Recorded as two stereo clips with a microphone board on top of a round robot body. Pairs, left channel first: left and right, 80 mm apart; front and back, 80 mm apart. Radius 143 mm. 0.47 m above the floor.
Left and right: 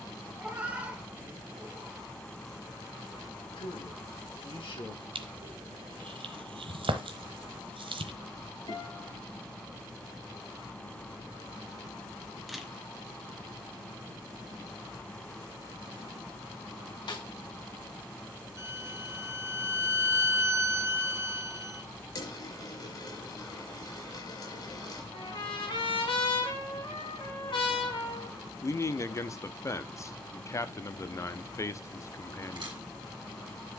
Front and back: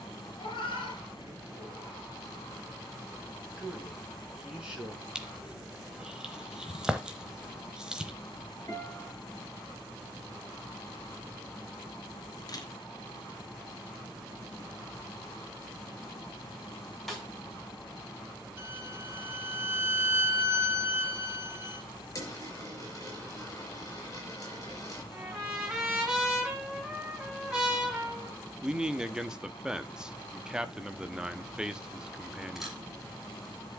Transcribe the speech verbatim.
Good. You should. Leaning against the fence, the captain of the nine faced his companion.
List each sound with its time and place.
0.4 s a cat meowing: 15° right, 1.6 m
3.6 s a man speaking: 95° left, 6.5 m
5.2 s crushing: 100° right, 1.0 m
8.7 s a guitar: 55° left, 6 m
12.5 s a camera shutter: straight ahead, 1.8 m
17.1 s a snare drum: 90° left, 4 m
18.6 s a violin: 130° right, 1.5 m
22.1 s a dropped coin: 50° left, 4.5 m
25.1 s a trumpet: 95° left, 4.5 m
28.6 s a man speaking: 105° left, 1.1 m
32.5 s a camera shutter: 95° right, 3 m